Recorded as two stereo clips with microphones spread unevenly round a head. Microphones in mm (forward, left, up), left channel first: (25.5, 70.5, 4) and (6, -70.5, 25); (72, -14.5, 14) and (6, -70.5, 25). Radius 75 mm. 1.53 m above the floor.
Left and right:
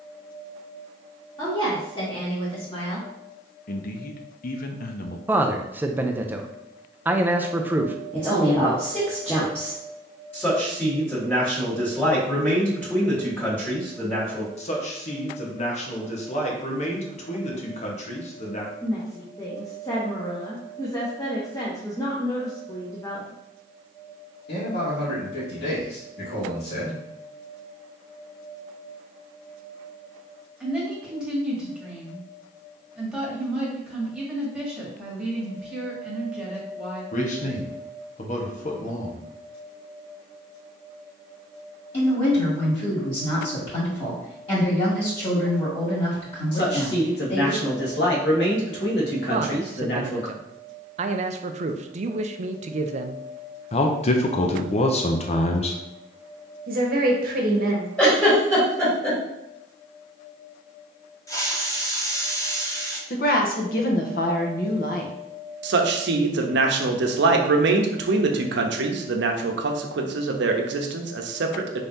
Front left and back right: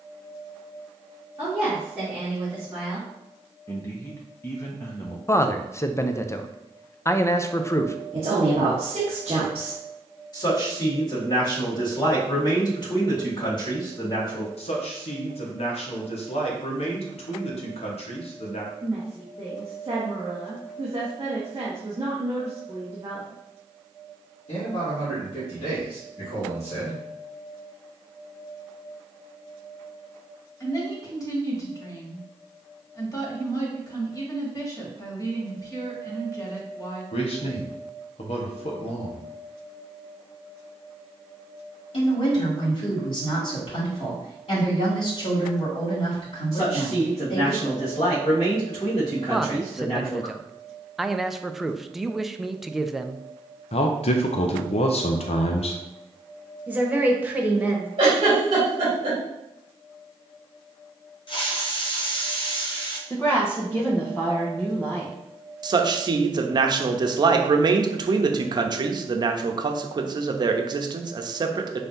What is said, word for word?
Oh, yes, said Annie with a smile. "Father," said Benedetto, "I have asked for proof." "It's only about six jumps." Such seeds of national dislike remained between the two countries. The natural such seeds of national dislike remained between the two countries. The nat Messy things, said Marilla, whose aesthetic sense was not noticeably developed. In about one hundred fifty days, Nicolin said. And then he continued to dream, and thought he might become even a bishop by leading a pure, energetic, wide gray snake, about a foot long. In the winter, when food was not so plentiful, and their youngest children were old enough to come with them, such seeds of national dislike remained between the two countries. Father, said Benedetto, I have asked for proof. Do you wish me to give them? How difficult it was sometimes. These are very pretty men. The grass had given the fire new life. Such seeds of national dislike remained between the two countries. The natural consequences of their existence as separate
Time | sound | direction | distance
1.4 | a woman speaking | 145° left | 2.5 m
3.7 | a man speaking | 105° left | 0.7 m
5.3 | a man speaking | 25° right | 0.6 m
8.1 | a woman speaking | 165° left | 1.1 m
10.3 | a man speaking | straight ahead | 2.0 m
14.6 | a man speaking | 35° left | 1.2 m
18.8 | a woman speaking | 155° left | 0.9 m
24.5 | a man speaking | 65° left | 1.7 m
30.6 | a woman speaking | 10° right | 1.9 m
37.1 | a man speaking | 45° left | 1.1 m
41.9 | a woman speaking | 25° left | 2.5 m
46.5 | a man speaking | 110° left | 1.6 m
49.3 | a man speaking | 55° right | 0.5 m
53.7 | a man speaking | 30° left | 0.6 m
56.7 | a woman speaking | 70° right | 1.2 m
58.0 | a giggle | 165° left | 2.5 m
61.3 | a hiss | 10° left | 0.9 m
63.1 | a woman speaking | 120° left | 0.9 m
65.6 | a man speaking | 95° right | 0.8 m